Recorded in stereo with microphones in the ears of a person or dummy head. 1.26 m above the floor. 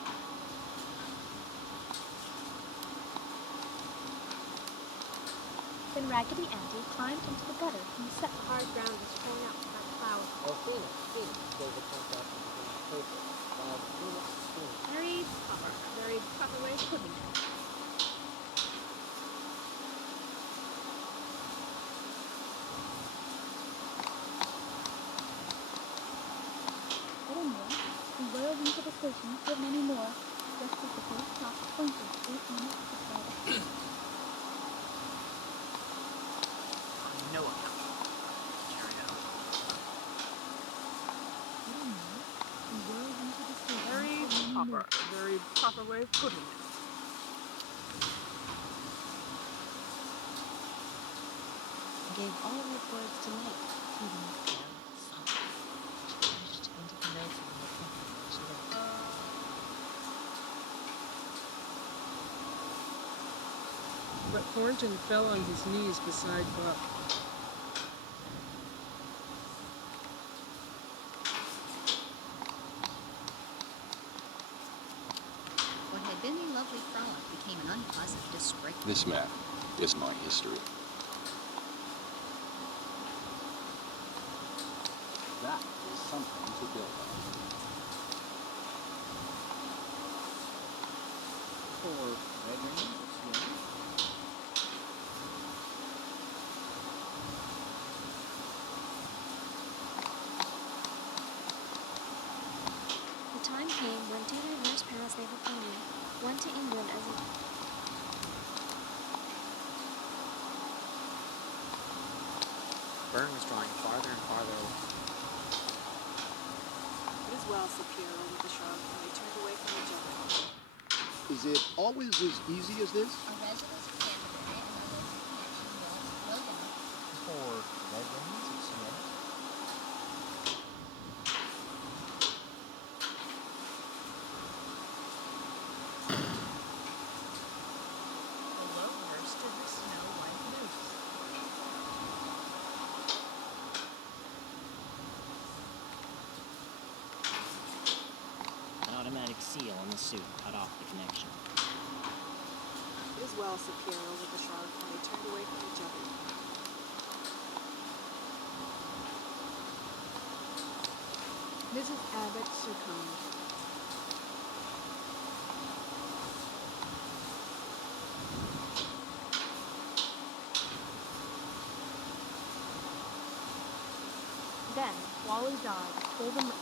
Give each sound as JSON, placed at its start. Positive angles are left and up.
{"t": 6.0, "sound": "a woman speaking", "side_deg": 10}
{"t": 8.4, "sound": "a woman speaking", "side_deg": -65}
{"t": 10.4, "sound": "a man speaking", "side_deg": -25}
{"t": 14.9, "sound": "a woman speaking", "side_deg": -40}
{"t": 27.3, "sound": "a woman speaking", "side_deg": -20}
{"t": 33.5, "sound": "throat clearing", "side_deg": 25}
{"t": 37.0, "sound": "a man speaking", "side_deg": -70}
{"t": 41.7, "sound": "a woman speaking", "side_deg": -55}
{"t": 43.8, "sound": "a woman speaking", "side_deg": 75}
{"t": 52.1, "sound": "a woman speaking", "side_deg": 20}
{"t": 58.7, "sound": "a guitar", "side_deg": 75}
{"t": 64.3, "sound": "a woman speaking", "side_deg": -55}
{"t": 75.9, "sound": "a woman speaking", "side_deg": -40}
{"t": 78.8, "sound": "a man speaking", "side_deg": -35}
{"t": 85.3, "sound": "a man speaking", "side_deg": 20}
{"t": 91.7, "sound": "a man speaking", "side_deg": -40}
{"t": 103.3, "sound": "a woman speaking", "side_deg": -55}
{"t": 113.1, "sound": "a man speaking", "side_deg": 45}
{"t": 117.3, "sound": "a woman speaking", "side_deg": 60}
{"t": 121.3, "sound": "a man speaking", "side_deg": 50}
{"t": 123.3, "sound": "a woman speaking", "side_deg": -55}
{"t": 127.1, "sound": "a man speaking", "side_deg": 20}
{"t": 136.1, "sound": "an explosion", "side_deg": 5}
{"t": 138.6, "sound": "a woman speaking", "side_deg": -85}
{"t": 148.9, "sound": "a man speaking", "side_deg": -40}
{"t": 153.2, "sound": "a woman speaking", "side_deg": -20}
{"t": 161.7, "sound": "a woman speaking", "side_deg": 5}
{"t": 174.7, "sound": "a woman speaking", "side_deg": -5}